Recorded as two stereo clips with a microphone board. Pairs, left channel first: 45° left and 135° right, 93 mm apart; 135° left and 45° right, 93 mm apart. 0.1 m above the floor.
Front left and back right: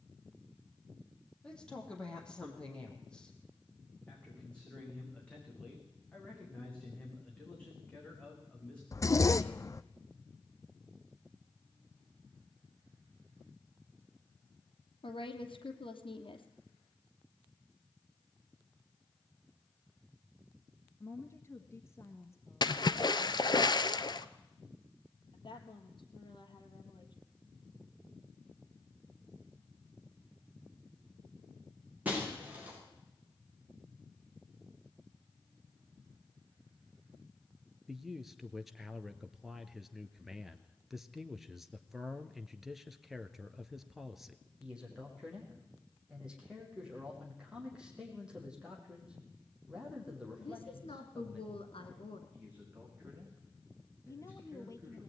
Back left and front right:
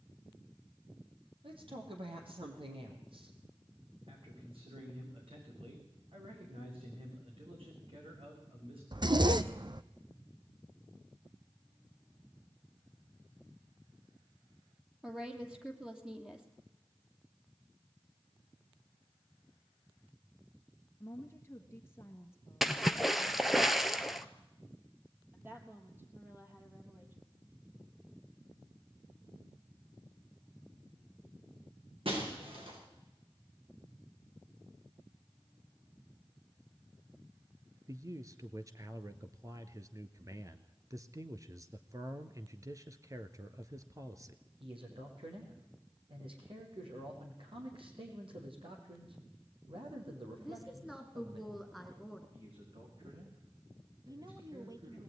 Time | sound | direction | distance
1.4 | a man speaking | 35° right | 4.5 m
4.1 | a man speaking | 35° right | 8.5 m
8.9 | a zipper | 10° right | 0.8 m
15.0 | a woman speaking | 35° left | 2.5 m
21.0 | a woman speaking | 85° left | 1.4 m
22.6 | a splash | 40° left | 0.9 m
25.3 | a woman speaking | 20° left | 3.5 m
32.0 | breaking glass | 65° right | 8.5 m
37.9 | a man speaking | 50° right | 1.4 m
44.6 | a man speaking | 55° right | 5 m
50.4 | a woman speaking | 40° left | 4 m
52.3 | a man speaking | 65° right | 7.5 m
54.0 | a woman speaking | 5° right | 1.9 m